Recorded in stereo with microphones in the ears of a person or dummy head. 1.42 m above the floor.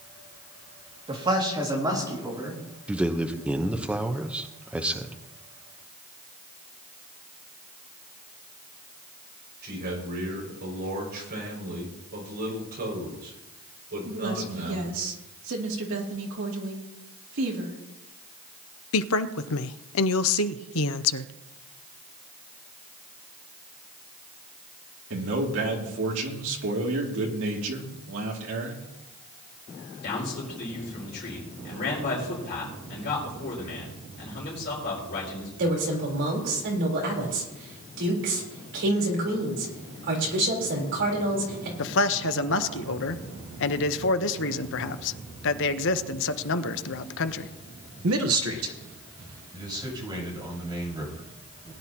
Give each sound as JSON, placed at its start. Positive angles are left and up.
{"t": 1.1, "sound": "a man speaking", "side_deg": -25, "distance_m": 2.0}
{"t": 2.9, "sound": "a man speaking", "side_deg": -5, "distance_m": 0.9}
{"t": 9.6, "sound": "a man speaking", "side_deg": -55, "distance_m": 6.0}
{"t": 14.1, "sound": "a woman speaking", "side_deg": -70, "distance_m": 2.5}
{"t": 18.9, "sound": "a woman speaking", "side_deg": 80, "distance_m": 0.6}
{"t": 25.1, "sound": "a man speaking", "side_deg": -75, "distance_m": 2.5}
{"t": 30.0, "sound": "a man speaking", "side_deg": 50, "distance_m": 5.0}
{"t": 35.6, "sound": "a woman speaking", "side_deg": -65, "distance_m": 4.0}
{"t": 41.8, "sound": "a man speaking", "side_deg": 65, "distance_m": 1.0}
{"t": 48.0, "sound": "a man speaking", "side_deg": -75, "distance_m": 1.1}
{"t": 49.5, "sound": "a man speaking", "side_deg": -20, "distance_m": 8.0}